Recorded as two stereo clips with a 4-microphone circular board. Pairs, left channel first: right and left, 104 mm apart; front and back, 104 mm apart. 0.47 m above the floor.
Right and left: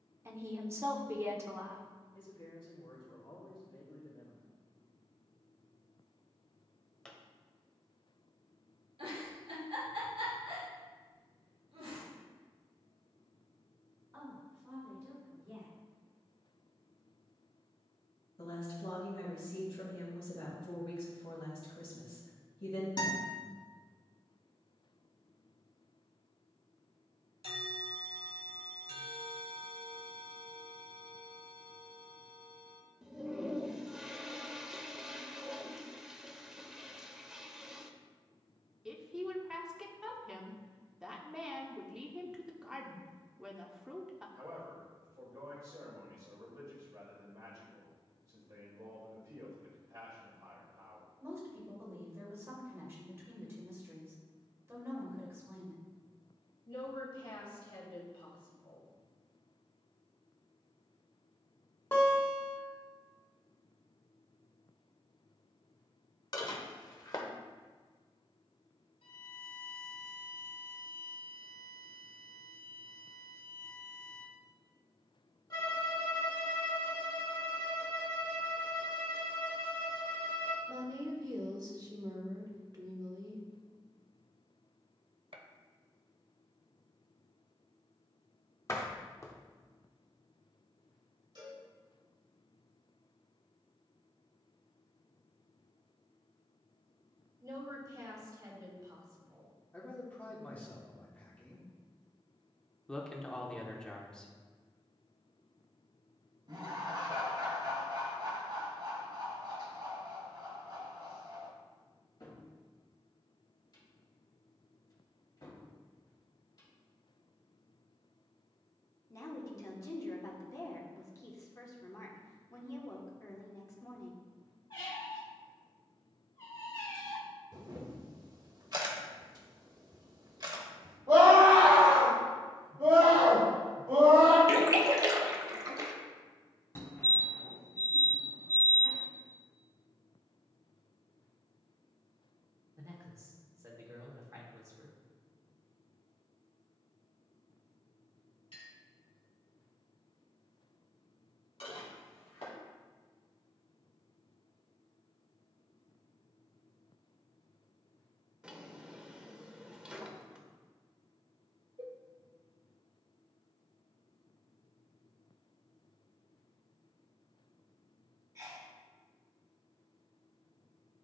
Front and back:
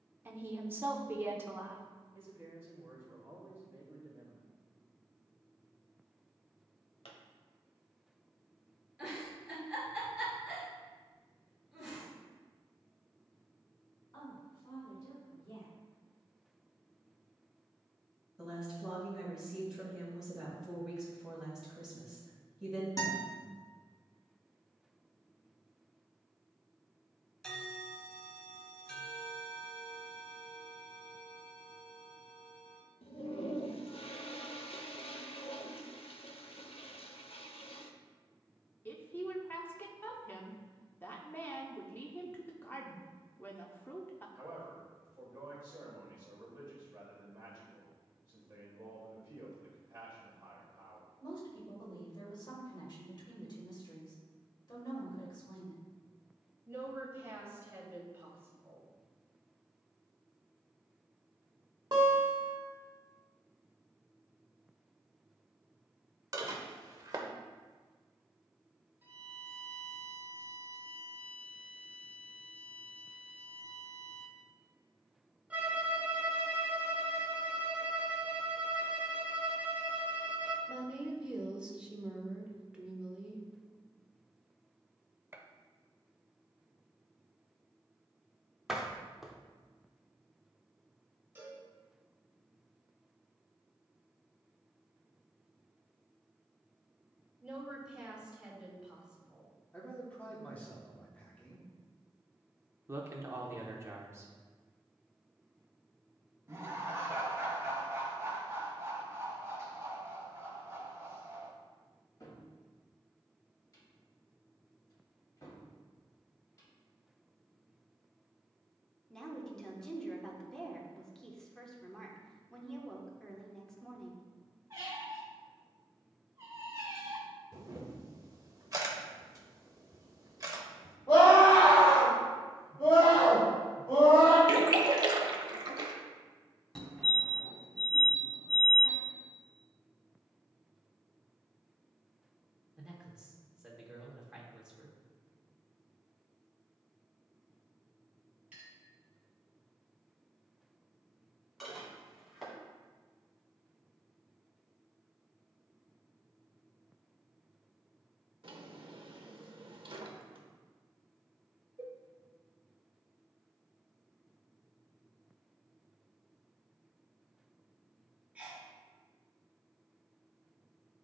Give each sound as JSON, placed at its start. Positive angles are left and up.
{"t": 0.2, "sound": "a woman speaking", "azimuth_deg": 130, "distance_m": 0.8}
{"t": 2.1, "sound": "a man speaking", "azimuth_deg": -115, "distance_m": 2.5}
{"t": 7.0, "sound": "a pop", "azimuth_deg": -10, "distance_m": 1.0}
{"t": 9.0, "sound": "a giggle", "azimuth_deg": 95, "distance_m": 2.5}
{"t": 14.1, "sound": "a woman speaking", "azimuth_deg": 40, "distance_m": 2.0}
{"t": 18.4, "sound": "a woman speaking", "azimuth_deg": -95, "distance_m": 3.0}
{"t": 23.0, "sound": "a guitar", "azimuth_deg": -55, "distance_m": 2.5}
{"t": 27.4, "sound": "a bell", "azimuth_deg": 85, "distance_m": 1.1}
{"t": 33.0, "sound": "a toilet flushing", "azimuth_deg": 5, "distance_m": 0.5}
{"t": 38.9, "sound": "a woman speaking", "azimuth_deg": 15, "distance_m": 0.7}
{"t": 44.4, "sound": "a man speaking", "azimuth_deg": 120, "distance_m": 1.3}
{"t": 51.2, "sound": "a woman speaking", "azimuth_deg": 30, "distance_m": 2.0}
{"t": 56.7, "sound": "a woman speaking", "azimuth_deg": -115, "distance_m": 2.0}
{"t": 61.9, "sound": "a guitar", "azimuth_deg": -150, "distance_m": 1.5}
{"t": 66.3, "sound": "dishes clattering", "azimuth_deg": -135, "distance_m": 0.9}
{"t": 69.0, "sound": "a violin", "azimuth_deg": -115, "distance_m": 1.1}
{"t": 75.5, "sound": "a violin", "azimuth_deg": -110, "distance_m": 1.3}
{"t": 80.7, "sound": "a woman speaking", "azimuth_deg": 105, "distance_m": 1.2}
{"t": 85.3, "sound": "a gunshot", "azimuth_deg": 115, "distance_m": 0.6}
{"t": 88.7, "sound": "a door slam", "azimuth_deg": -95, "distance_m": 0.9}
{"t": 91.3, "sound": "a cowbell", "azimuth_deg": 115, "distance_m": 2.5}
{"t": 97.4, "sound": "a woman speaking", "azimuth_deg": 105, "distance_m": 1.6}
{"t": 99.7, "sound": "a man speaking", "azimuth_deg": -45, "distance_m": 1.0}
{"t": 102.9, "sound": "a man speaking", "azimuth_deg": -165, "distance_m": 0.9}
{"t": 106.5, "sound": "laughter", "azimuth_deg": 120, "distance_m": 2.0}
{"t": 112.2, "sound": "a cupboard door", "azimuth_deg": -50, "distance_m": 2.0}
{"t": 119.1, "sound": "a woman speaking", "azimuth_deg": -80, "distance_m": 1.1}
{"t": 124.7, "sound": "a squeak", "azimuth_deg": -125, "distance_m": 2.5}
{"t": 127.5, "sound": "a camera shutter", "azimuth_deg": 130, "distance_m": 0.9}
{"t": 131.1, "sound": "a scream", "azimuth_deg": 55, "distance_m": 2.5}
{"t": 134.5, "sound": "a splash", "azimuth_deg": 140, "distance_m": 0.8}
{"t": 136.8, "sound": "a fire alarm", "azimuth_deg": -80, "distance_m": 1.9}
{"t": 142.8, "sound": "a man speaking", "azimuth_deg": 105, "distance_m": 1.5}
{"t": 148.5, "sound": "a clink", "azimuth_deg": -105, "distance_m": 2.5}
{"t": 151.6, "sound": "dishes clattering", "azimuth_deg": -90, "distance_m": 2.0}
{"t": 158.4, "sound": "a drawer", "azimuth_deg": 170, "distance_m": 0.8}
{"t": 161.8, "sound": "a cowbell", "azimuth_deg": 120, "distance_m": 0.9}
{"t": 168.3, "sound": "a sneeze", "azimuth_deg": 115, "distance_m": 1.7}